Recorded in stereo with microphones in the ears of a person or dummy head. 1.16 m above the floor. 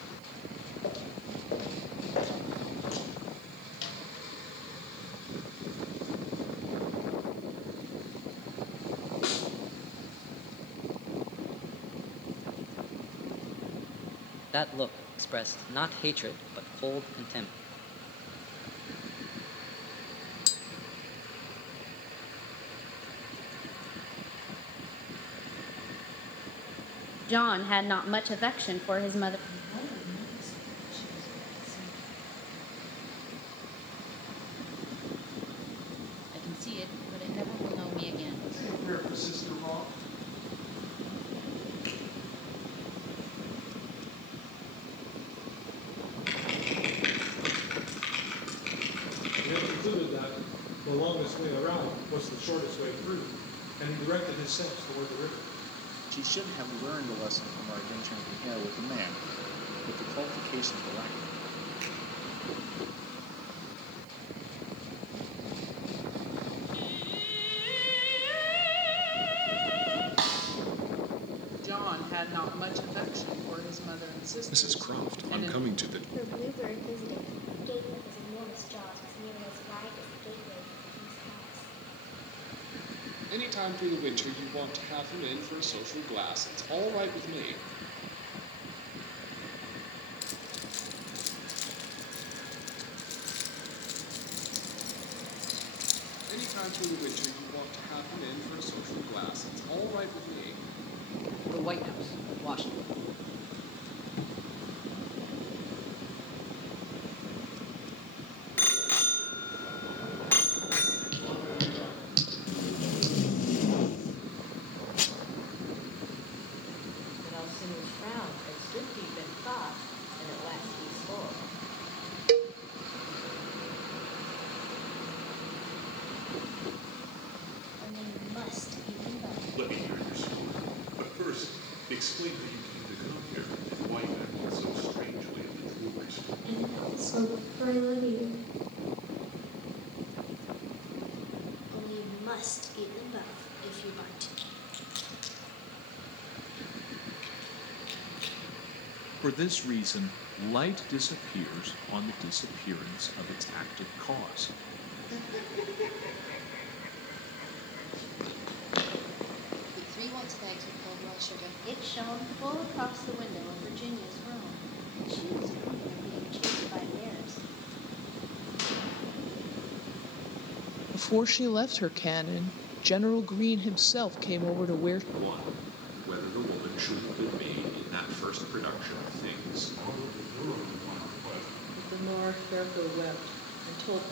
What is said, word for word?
That look expressed not hatred, but cold contempt. John had not much affection for his mother. I can see it, but it never will know me again. Prayer for Sister Roth. We have concluded that the longest way around was the shortest way through, and he directed his steps toward the river. She should have learned the lesson from our adventure in the air with the man, but the qualifications were lacking. John had not much affection for his mother and sister. Missus Croft, on coming to the... Her bluebird visited. The gateway of his enormous jaws was nearly as wide as the gateway of his house. Anytime through the winter you want to have him in for a social glass, it's all right with me. Anytime through the winter you want to have him in for a social glass, it's all right with me. The White House, Washington. Let me hear your story. But first, explain how you came to come here and why you acted so strangely in the tours. And also, for I love you. Only you must eat them both if you want to. For this reason, light disappears on the disappearance of its active cause. Bags of cold raw sugar. It shone full across the window of Virginia's room, and she was hungry and being chased by bears. Before she left her cannon, General Greene himself came over to where... One, whether the woman should have been made in that first production of things. But the North therefore wept and told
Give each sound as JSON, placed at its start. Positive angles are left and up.
{"t": 0.8, "sound": "footsteps", "side_deg": 55, "distance_m": 2.5}
{"t": 3.7, "sound": "a microwave", "side_deg": 65, "distance_m": 4.5}
{"t": 9.2, "sound": "a snare drum", "side_deg": 75, "distance_m": 1.9}
{"t": 14.5, "sound": "a man speaking", "side_deg": 15, "distance_m": 1.0}
{"t": 20.5, "sound": "tapping", "side_deg": 55, "distance_m": 1.9}
{"t": 27.3, "sound": "a woman speaking", "side_deg": 10, "distance_m": 1.3}
{"t": 29.5, "sound": "a woman speaking", "side_deg": 40, "distance_m": 6.5}
{"t": 36.3, "sound": "a woman speaking", "side_deg": -5, "distance_m": 2.5}
{"t": 38.5, "sound": "a man speaking", "side_deg": 20, "distance_m": 9.5}
{"t": 41.8, "sound": "a finger snap", "side_deg": 20, "distance_m": 5.0}
{"t": 46.3, "sound": "typing on a keyboard", "side_deg": 5, "distance_m": 10.0}
{"t": 49.4, "sound": "a man speaking", "side_deg": 55, "distance_m": 3.5}
{"t": 56.1, "sound": "a man speaking", "side_deg": -20, "distance_m": 2.0}
{"t": 61.8, "sound": "a finger snap", "side_deg": -80, "distance_m": 8.0}
{"t": 66.7, "sound": "singing", "side_deg": 10, "distance_m": 2.5}
{"t": 70.2, "sound": "a snare drum", "side_deg": -75, "distance_m": 3.5}
{"t": 71.6, "sound": "a woman speaking", "side_deg": -20, "distance_m": 3.0}
{"t": 74.5, "sound": "a man speaking", "side_deg": -65, "distance_m": 1.4}
{"t": 76.2, "sound": "a woman speaking", "side_deg": 15, "distance_m": 3.5}
{"t": 77.5, "sound": "a woman speaking", "side_deg": 15, "distance_m": 4.0}
{"t": 83.3, "sound": "a man speaking", "side_deg": -40, "distance_m": 3.0}
{"t": 90.2, "sound": "keys jangling", "side_deg": 65, "distance_m": 1.2}
{"t": 96.3, "sound": "a man speaking", "side_deg": 65, "distance_m": 2.5}
{"t": 101.5, "sound": "a man speaking", "side_deg": 5, "distance_m": 2.5}
{"t": 104.2, "sound": "a cupboard door", "side_deg": 45, "distance_m": 0.9}
{"t": 108.6, "sound": "a bicycle bell", "side_deg": 15, "distance_m": 2.0}
{"t": 111.1, "sound": "tapping", "side_deg": -55, "distance_m": 7.5}
{"t": 112.5, "sound": "tape being pulled", "side_deg": 50, "distance_m": 0.5}
{"t": 117.2, "sound": "a woman speaking", "side_deg": 10, "distance_m": 3.5}
{"t": 122.3, "sound": "a cowbell", "side_deg": -55, "distance_m": 0.8}
{"t": 127.8, "sound": "a woman speaking", "side_deg": 0, "distance_m": 5.0}
{"t": 129.6, "sound": "a man speaking", "side_deg": -60, "distance_m": 3.5}
{"t": 136.4, "sound": "a woman speaking", "side_deg": -80, "distance_m": 5.0}
{"t": 141.7, "sound": "a woman speaking", "side_deg": 80, "distance_m": 4.5}
{"t": 144.4, "sound": "a crack", "side_deg": 50, "distance_m": 6.0}
{"t": 149.2, "sound": "a man speaking", "side_deg": 85, "distance_m": 0.7}
{"t": 155.1, "sound": "laughter", "side_deg": 65, "distance_m": 6.0}
{"t": 157.9, "sound": "running footsteps", "side_deg": 45, "distance_m": 4.0}
{"t": 159.8, "sound": "a woman speaking", "side_deg": -25, "distance_m": 3.0}
{"t": 161.7, "sound": "a woman speaking", "side_deg": 0, "distance_m": 3.0}
{"t": 166.4, "sound": "a gunshot", "side_deg": 70, "distance_m": 1.5}
{"t": 170.9, "sound": "a woman speaking", "side_deg": 20, "distance_m": 0.5}
{"t": 175.1, "sound": "a man speaking", "side_deg": -80, "distance_m": 3.5}
{"t": 179.8, "sound": "a man speaking", "side_deg": -35, "distance_m": 8.5}
{"t": 181.8, "sound": "a woman speaking", "side_deg": -55, "distance_m": 2.5}